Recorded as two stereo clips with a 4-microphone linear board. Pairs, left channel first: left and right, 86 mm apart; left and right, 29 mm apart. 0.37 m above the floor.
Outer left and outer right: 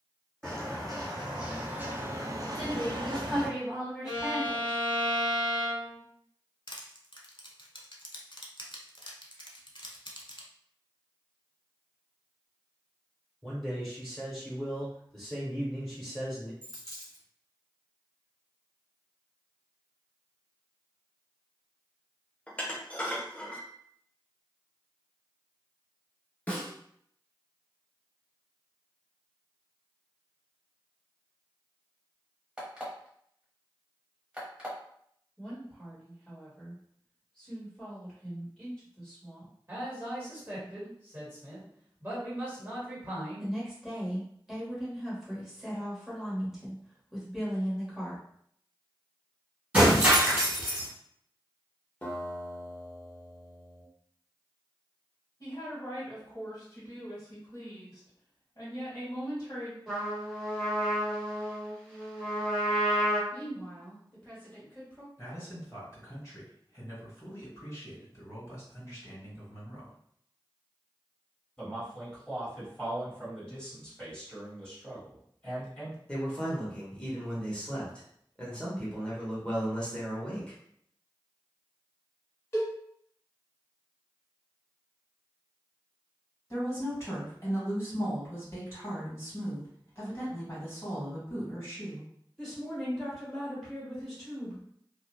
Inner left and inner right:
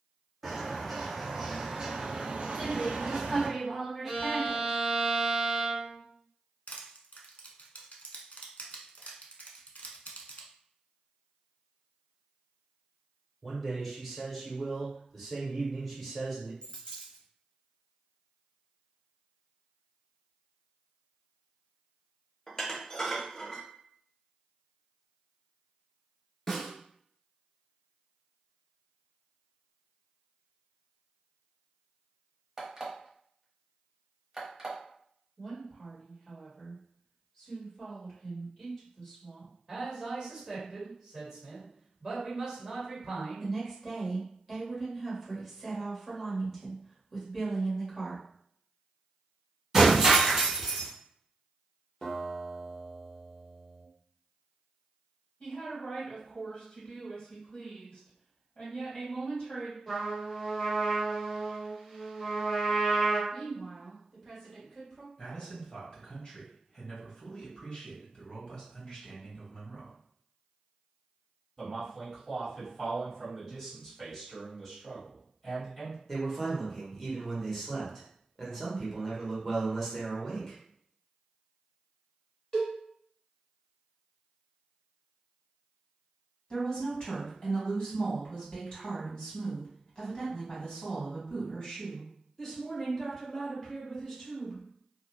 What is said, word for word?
Cindy, Discovery of Oliver's Parentage. One day she says she will, the same evening she says n- One party, however, soon followed him into the swamp. "As I suspected," said Smith, "but we must not repine." The next day, Edward and Humphrey set off for Lymington with Billy in the cart. He had a right, of course, to do as he pleased, and yet a momentary... Meanwhile, the president could pro... Madison thought the country had never fully appreciated the robust understanding of Monroe. The muffling cloth had fallen from the Disson's face during the struggle, and and They were fine-looking even when they slept, and some people never look well unless they are awake. There was no turf, and the loose mold was baked hard and smooth, evidently by the sole of a boot or shoe. "This morning Doctor Ladd appeared with his tube."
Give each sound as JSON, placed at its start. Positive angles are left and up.
{"t": 0.4, "sound": "footsteps", "side_deg": 5, "distance_m": 1.2}
{"t": 2.5, "sound": "a woman speaking", "side_deg": 0, "distance_m": 0.9}
{"t": 4.0, "sound": "a violin", "side_deg": -15, "distance_m": 1.5}
{"t": 6.7, "sound": "crushing", "side_deg": 70, "distance_m": 0.5}
{"t": 13.4, "sound": "a man speaking", "side_deg": 5, "distance_m": 1.0}
{"t": 16.6, "sound": "a dropped coin", "side_deg": 40, "distance_m": 1.3}
{"t": 22.5, "sound": "dishes clattering", "side_deg": 15, "distance_m": 0.5}
{"t": 26.5, "sound": "a snare drum", "side_deg": 15, "distance_m": 0.8}
{"t": 32.6, "sound": "an alarm clock", "side_deg": -15, "distance_m": 0.8}
{"t": 35.4, "sound": "a woman speaking", "side_deg": 10, "distance_m": 1.3}
{"t": 39.7, "sound": "a man speaking", "side_deg": -25, "distance_m": 1.4}
{"t": 43.4, "sound": "a woman speaking", "side_deg": -5, "distance_m": 1.0}
{"t": 49.7, "sound": "breaking glass", "side_deg": -15, "distance_m": 1.6}
{"t": 52.0, "sound": "a guitar", "side_deg": 25, "distance_m": 0.7}
{"t": 55.4, "sound": "a woman speaking", "side_deg": 35, "distance_m": 1.4}
{"t": 59.9, "sound": "a trumpet", "side_deg": 0, "distance_m": 1.1}
{"t": 63.3, "sound": "a woman speaking", "side_deg": 15, "distance_m": 1.5}
{"t": 65.2, "sound": "a man speaking", "side_deg": 30, "distance_m": 1.8}
{"t": 71.6, "sound": "a man speaking", "side_deg": 10, "distance_m": 1.8}
{"t": 76.1, "sound": "a man speaking", "side_deg": 10, "distance_m": 0.9}
{"t": 82.5, "sound": "a cowbell", "side_deg": 30, "distance_m": 1.0}
{"t": 86.5, "sound": "a woman speaking", "side_deg": 30, "distance_m": 1.8}
{"t": 92.4, "sound": "a woman speaking", "side_deg": 5, "distance_m": 0.9}